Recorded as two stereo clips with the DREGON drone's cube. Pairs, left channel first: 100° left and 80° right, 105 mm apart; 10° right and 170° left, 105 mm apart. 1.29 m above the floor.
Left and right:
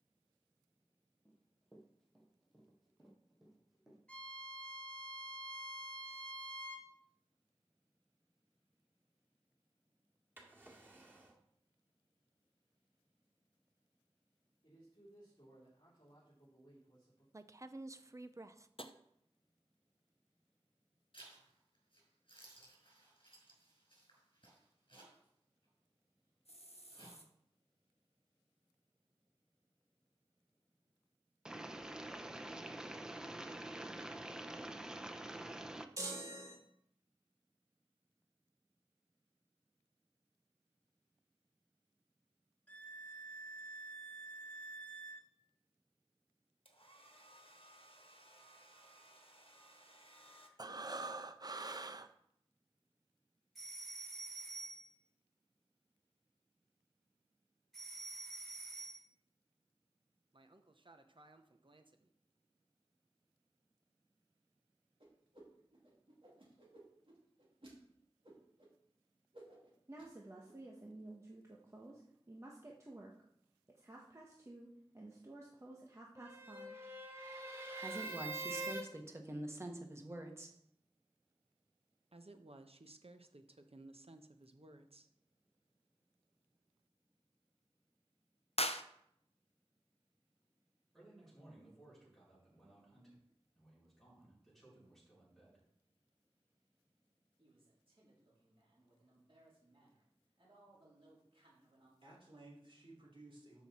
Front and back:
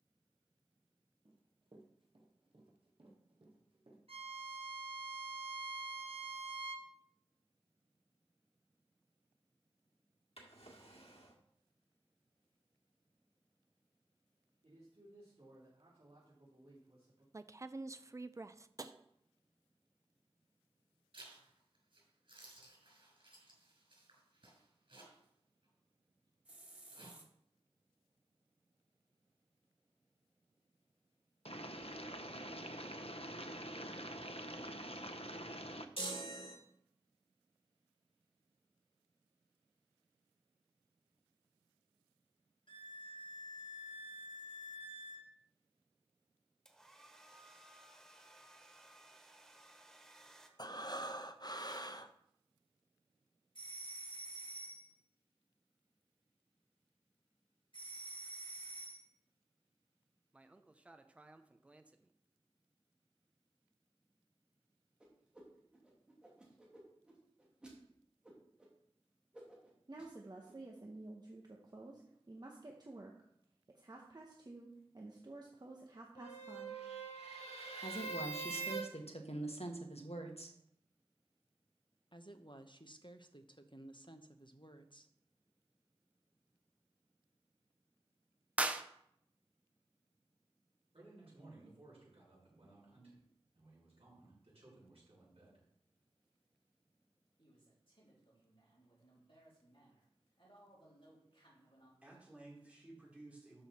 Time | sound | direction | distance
1.2 | running footsteps | straight behind | 2 m
4.1 | a violin | straight behind | 1.1 m
10.4 | a drawer | 10° right | 1.9 m
14.6 | a man speaking | 145° left | 3.5 m
17.3 | a woman speaking | 130° right | 0.5 m
18.8 | tapping | 120° left | 0.5 m
21.1 | a zipper | 140° left | 5.5 m
26.4 | a hiss | 95° left | 1.1 m
31.4 | boiling | 5° left | 0.6 m
36.0 | a chime | 25° right | 1.6 m
42.7 | a violin | 25° left | 1.1 m
46.6 | a hair dryer | 75° left | 1.2 m
50.6 | breathing | 35° right | 0.5 m
53.5 | a doorbell | 10° left | 1.9 m
60.3 | a man speaking | 110° right | 0.8 m
65.0 | a whoosh | 110° right | 2.5 m
69.9 | a woman speaking | 140° right | 1.1 m
76.2 | a squeak | 10° right | 1.4 m
77.8 | a woman speaking | 15° right | 1.4 m
82.1 | a woman speaking | 55° right | 0.8 m
88.6 | a clap | 95° left | 0.6 m
90.9 | a man speaking | 170° right | 6.5 m
97.4 | a man speaking | 45° right | 3.5 m
102.0 | a man speaking | 115° right | 3.5 m